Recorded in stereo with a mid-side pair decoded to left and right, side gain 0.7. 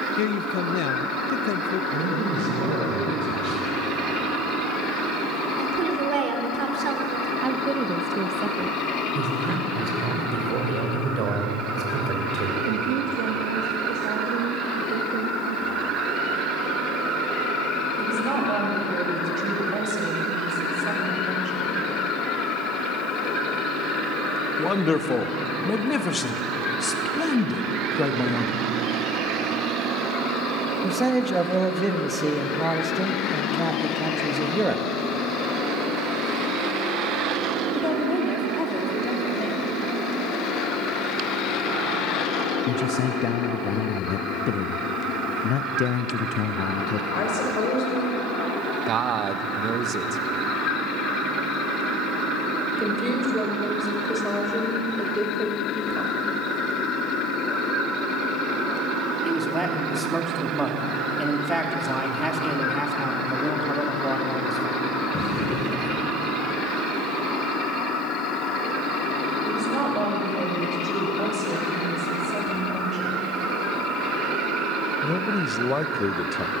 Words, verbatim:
Here you've come now to comfort and I'll put it away on the top shelf. How good it is to have supper. His hand was held before he opened the door was comforted too. Confused by it was not unnecessary to treat also as a second function. Wonderful, magnificent, splendid, cried my uncle. Percentage of illegitimacy in Protestant and Catholic countries of Europe. And she sank down on the ground and wept bitterly, not daring to return home until I suppose God knows it. Confused remnants of Chrysology addicted to It was wet and besmirched with mud, and in fact was lying half in and half out in a little puddle of water on his feet. It was not long before he was true also in his second function. Nobody's likely to touch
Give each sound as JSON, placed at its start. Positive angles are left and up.
{"t": 0.2, "sound": "a man speaking", "azimuth_deg": 65, "distance_m": 0.8}
{"t": 1.9, "sound": "a man speaking", "azimuth_deg": -55, "distance_m": 9.0}
{"t": 5.6, "sound": "a woman speaking", "azimuth_deg": -50, "distance_m": 3.5}
{"t": 7.4, "sound": "a woman speaking", "azimuth_deg": -25, "distance_m": 0.8}
{"t": 9.2, "sound": "a man speaking", "azimuth_deg": -55, "distance_m": 5.5}
{"t": 12.6, "sound": "a woman speaking", "azimuth_deg": -70, "distance_m": 1.7}
{"t": 18.0, "sound": "a woman speaking", "azimuth_deg": -45, "distance_m": 6.0}
{"t": 24.6, "sound": "a man speaking", "azimuth_deg": 20, "distance_m": 1.9}
{"t": 30.8, "sound": "a man speaking", "azimuth_deg": -15, "distance_m": 1.6}
{"t": 37.7, "sound": "a woman speaking", "azimuth_deg": 35, "distance_m": 2.5}
{"t": 42.7, "sound": "a man speaking", "azimuth_deg": 55, "distance_m": 0.8}
{"t": 47.1, "sound": "a woman speaking", "azimuth_deg": 60, "distance_m": 4.5}
{"t": 48.9, "sound": "a man speaking", "azimuth_deg": -45, "distance_m": 1.4}
{"t": 52.8, "sound": "a woman speaking", "azimuth_deg": -5, "distance_m": 5.0}
{"t": 59.2, "sound": "a man speaking", "azimuth_deg": -10, "distance_m": 3.0}
{"t": 65.1, "sound": "a drawer", "azimuth_deg": 45, "distance_m": 3.0}
{"t": 69.5, "sound": "a woman speaking", "azimuth_deg": -30, "distance_m": 7.5}
{"t": 75.0, "sound": "a man speaking", "azimuth_deg": 20, "distance_m": 1.0}